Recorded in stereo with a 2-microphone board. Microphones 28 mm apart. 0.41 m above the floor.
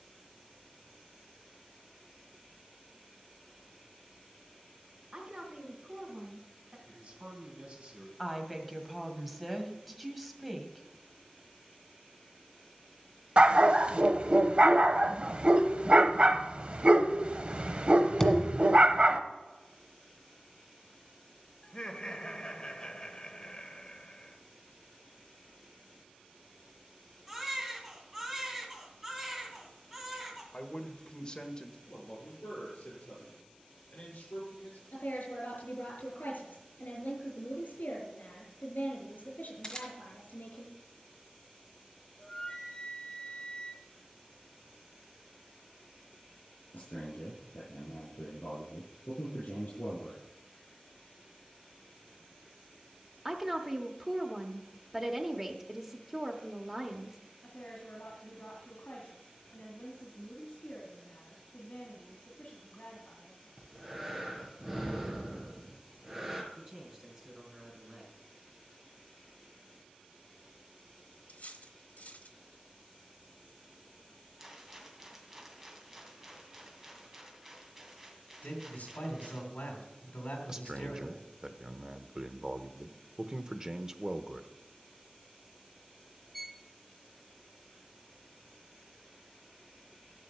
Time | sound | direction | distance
5.1 | a woman speaking | 30° right (ahead or behind) | 4.5 m
6.9 | a man speaking | 45° right (ahead or behind) | 3 m
8.2 | a woman speaking | centre (ahead or behind) | 2 m
13.4 | a dog barking | 40° right (ahead or behind) | 0.7 m
18.2 | a thud | 20° left (ahead or behind) | 1.2 m
21.6 | laughter | 35° left (ahead or behind) | 1.5 m
27.3 | a baby crying | 10° right (ahead or behind) | 2.5 m
30.5 | a man speaking | 35° left (ahead or behind) | 1.4 m
31.9 | a man speaking | 65° left (ahead or behind) | 6.5 m
34.9 | a woman speaking | 80° left | 6 m
39.6 | a camera shutter | 30° left (ahead or behind) | 1.8 m
42.2 | a flute | 25° left (ahead or behind) | 1.6 m
46.7 | a man speaking | 80° left | 5 m
53.2 | a woman speaking | 15° right (ahead or behind) | 1.0 m
57.4 | a woman speaking | 65° left (ahead or behind) | 2.5 m
63.6 | breathing | 10° right (ahead or behind) | 3 m
66.5 | a man speaking | 15° right (ahead or behind) | 4 m
71.3 | cutlery clinking | 65° left (ahead or behind) | 1.2 m
74.4 | a rattle | 10° right (ahead or behind) | 2.5 m
78.4 | a man speaking | 65° left (ahead or behind) | 3.5 m
80.5 | a man speaking | 20° right (ahead or behind) | 0.8 m
86.3 | a violin | 5° left (ahead or behind) | 0.8 m